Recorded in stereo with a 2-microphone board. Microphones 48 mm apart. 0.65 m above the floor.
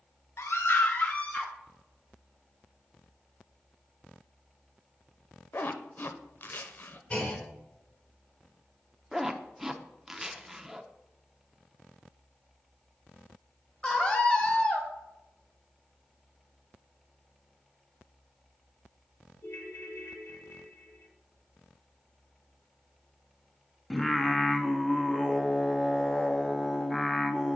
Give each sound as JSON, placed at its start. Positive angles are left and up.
{"t": 0.4, "sound": "a scream", "side_deg": 60, "distance_m": 0.9}
{"t": 5.5, "sound": "a zipper", "side_deg": 45, "distance_m": 0.6}
{"t": 7.1, "sound": "a clunk", "side_deg": 25, "distance_m": 1.1}
{"t": 9.1, "sound": "a zipper", "side_deg": -5, "distance_m": 0.5}
{"t": 13.8, "sound": "a scream", "side_deg": 20, "distance_m": 1.7}
{"t": 19.4, "sound": "a ringtone", "side_deg": 50, "distance_m": 0.8}
{"t": 23.9, "sound": "singing", "side_deg": 5, "distance_m": 0.5}